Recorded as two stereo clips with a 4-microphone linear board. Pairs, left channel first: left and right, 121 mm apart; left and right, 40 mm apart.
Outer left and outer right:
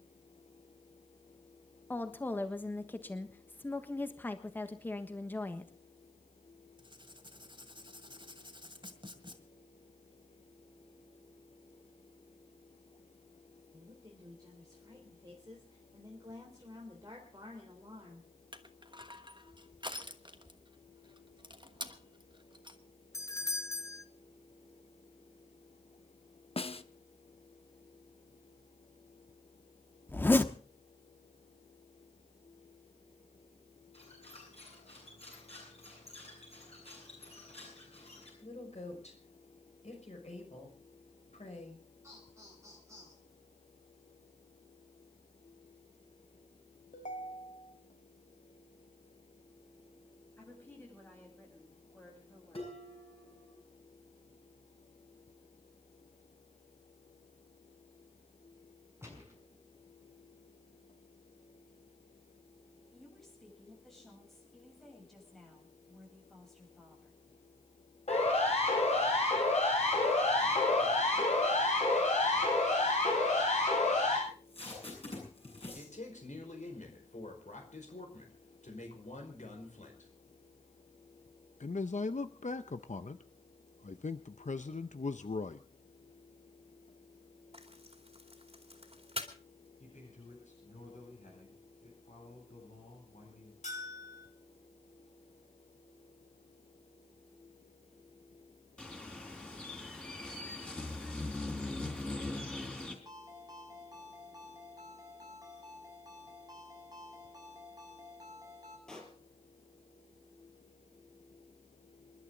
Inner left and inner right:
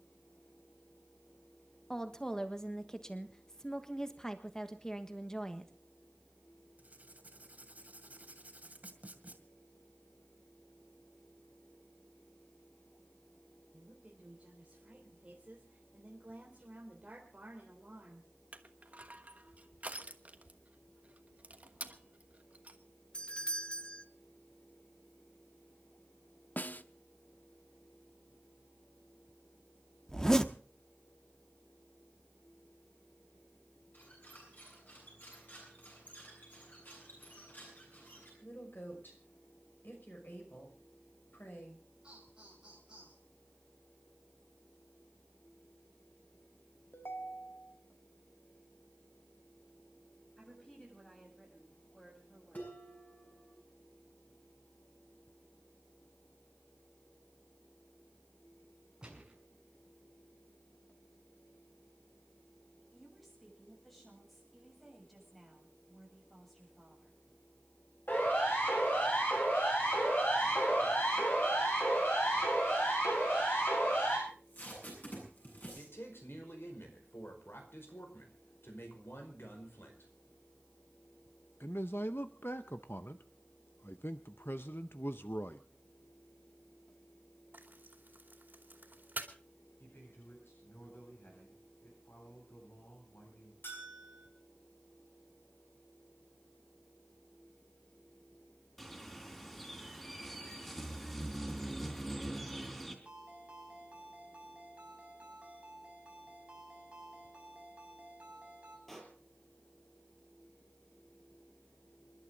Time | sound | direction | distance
1.9 | a woman speaking | 15° left (ahead or behind) | 1.4 m
6.8 | writing | 40° right (ahead or behind) | 2 m
13.7 | a woman speaking | 30° right (ahead or behind) | 3.5 m
18.5 | crushing | 40° right (ahead or behind) | 1.2 m
23.1 | a doorbell | 25° left (ahead or behind) | 0.8 m
26.6 | a snare drum | 50° left (ahead or behind) | 0.8 m
30.1 | a zipper | 15° left (ahead or behind) | 1.0 m
33.9 | a squeak | 55° left (ahead or behind) | 8 m
38.4 | a woman speaking | 65° left (ahead or behind) | 5.5 m
42.0 | laughter | 25° right (ahead or behind) | 4.5 m
46.9 | a ringtone | 75° left (ahead or behind) | 1.4 m
50.4 | a woman speaking | 15° left (ahead or behind) | 8.5 m
52.5 | dishes clattering | 50° left (ahead or behind) | 7 m
59.0 | a gunshot | 20° right (ahead or behind) | 6.5 m
62.9 | a woman speaking | centre (ahead or behind) | 8 m
68.1 | a siren | 60° left (ahead or behind) | 8 m
74.3 | tape being pulled | 55° left (ahead or behind) | 8.5 m
75.8 | a man speaking | 85° left | 5 m
81.6 | a man speaking | 75° left (ahead or behind) | 0.7 m
87.5 | frying | 55° right (ahead or behind) | 3 m
89.8 | a man speaking | 80° left | 9 m
93.6 | a bell | 70° left (ahead or behind) | 5 m
98.8 | a bird | 10° left (ahead or behind) | 3.5 m
103.0 | a ringtone | 30° right (ahead or behind) | 7 m
108.9 | a pop | 5° left (ahead or behind) | 4 m